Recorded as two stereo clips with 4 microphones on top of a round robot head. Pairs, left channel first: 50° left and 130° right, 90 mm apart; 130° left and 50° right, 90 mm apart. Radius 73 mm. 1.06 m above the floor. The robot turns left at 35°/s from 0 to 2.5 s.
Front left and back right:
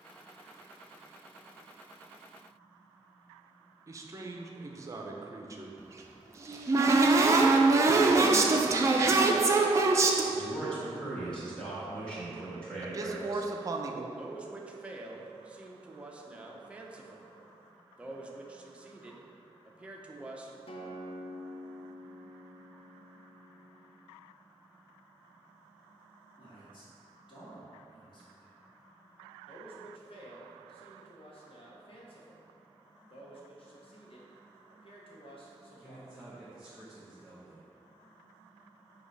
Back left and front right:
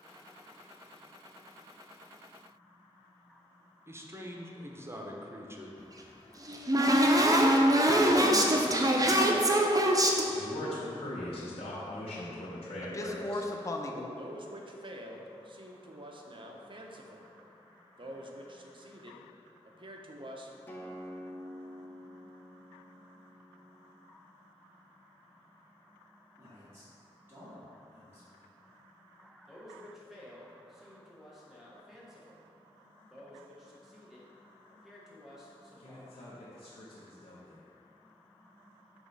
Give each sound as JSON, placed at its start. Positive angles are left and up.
{"t": 3.9, "sound": "a man speaking", "azimuth_deg": -95, "distance_m": 0.8}
{"t": 5.8, "sound": "a cupboard door", "azimuth_deg": -85, "distance_m": 0.6}
{"t": 10.3, "sound": "a man speaking", "azimuth_deg": 130, "distance_m": 1.9}
{"t": 12.8, "sound": "a man speaking", "azimuth_deg": 180, "distance_m": 0.6}
{"t": 14.2, "sound": "a man speaking", "azimuth_deg": -55, "distance_m": 0.7}
{"t": 20.7, "sound": "a guitar", "azimuth_deg": 65, "distance_m": 0.6}
{"t": 26.4, "sound": "a man speaking", "azimuth_deg": 15, "distance_m": 2.0}
{"t": 29.5, "sound": "a man speaking", "azimuth_deg": 35, "distance_m": 1.2}
{"t": 35.8, "sound": "a man speaking", "azimuth_deg": 140, "distance_m": 0.9}